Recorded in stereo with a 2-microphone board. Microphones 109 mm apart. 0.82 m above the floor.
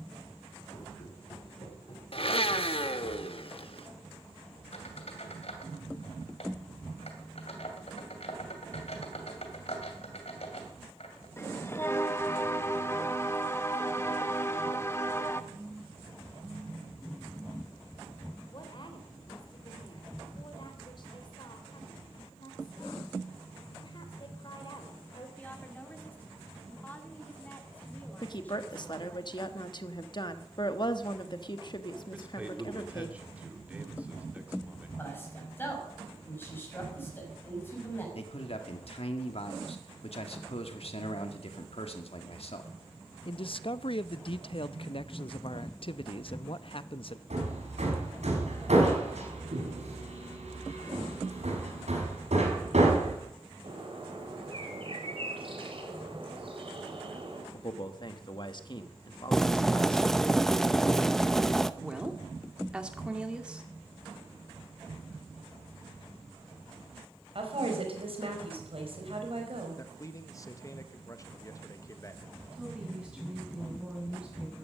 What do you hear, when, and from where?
0.7 s footsteps: 45° left (ahead or behind), 6 m; by 3.1 s 60° left (ahead or behind), 7.5 m
2.1 s a blender: 55° left (ahead or behind), 1.1 m
4.7 s a squeak: 70° left (ahead or behind), 2.5 m
11.4 s a bell: 20° left (ahead or behind), 1.0 m
15.5 s a phone buzzing: 10° left (ahead or behind), 3 m
18.5 s a woman speaking: 45° left (ahead or behind), 3 m
25.4 s a woman speaking: 15° left (ahead or behind), 2.5 m
28.2 s a woman speaking: 40° left (ahead or behind), 1.3 m
32.1 s a man speaking: 15° right (ahead or behind), 2.5 m
35.0 s a man speaking: 20° left (ahead or behind), 6 m
38.1 s a man speaking: 60° left (ahead or behind), 1.8 m
43.2 s a man speaking: 55° left (ahead or behind), 0.7 m
47.3 s hammering: 85° right, 6 m
53.6 s a bird: 55° right (ahead or behind), 4 m
57.5 s a man speaking: 45° left (ahead or behind), 1.5 m
59.3 s boiling: 5° left (ahead or behind), 0.8 m
61.8 s a woman speaking: 10° right (ahead or behind), 2.0 m
67.3 s a woman speaking: 60° right (ahead or behind), 5 m
69.8 s a man speaking: 30° left (ahead or behind), 1.1 m
72.5 s a woman speaking: 10° right (ahead or behind), 7.5 m